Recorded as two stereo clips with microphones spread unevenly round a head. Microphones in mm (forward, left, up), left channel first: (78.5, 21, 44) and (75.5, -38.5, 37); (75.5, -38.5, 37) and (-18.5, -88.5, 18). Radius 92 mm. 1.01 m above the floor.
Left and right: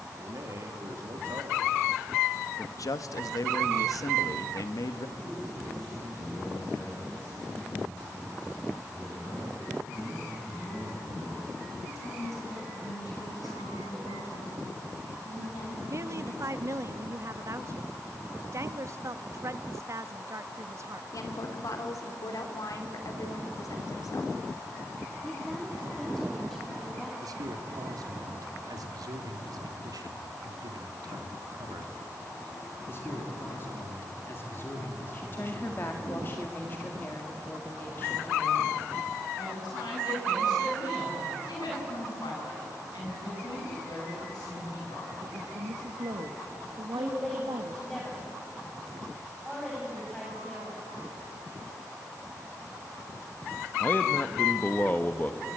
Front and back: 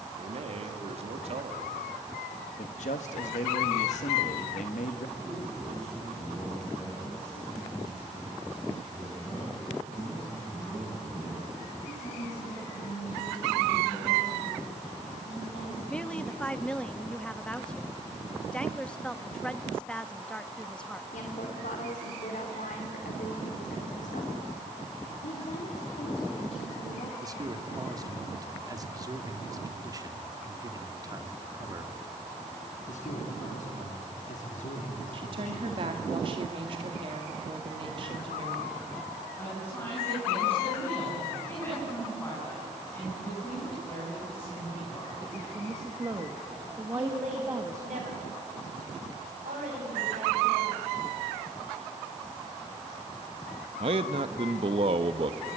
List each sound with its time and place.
0.2 s a man speaking: 140° right, 2.5 m
2.6 s a man speaking: 60° left, 1.3 m
5.2 s a man speaking: 115° left, 9.5 m
11.8 s a woman speaking: 75° left, 8.5 m
15.9 s a woman speaking: 55° right, 1.2 m
21.1 s a woman speaking: 60° left, 3.5 m
25.2 s a woman speaking: straight ahead, 3 m
27.2 s a man speaking: 100° right, 2.5 m
32.9 s a man speaking: 35° left, 3 m
35.1 s a woman speaking: 155° left, 2 m
39.4 s a woman speaking: 105° left, 8.5 m
45.2 s a woman speaking: 95° right, 1.6 m
46.9 s a woman speaking: 175° left, 6.5 m
53.8 s a man speaking: 160° left, 0.8 m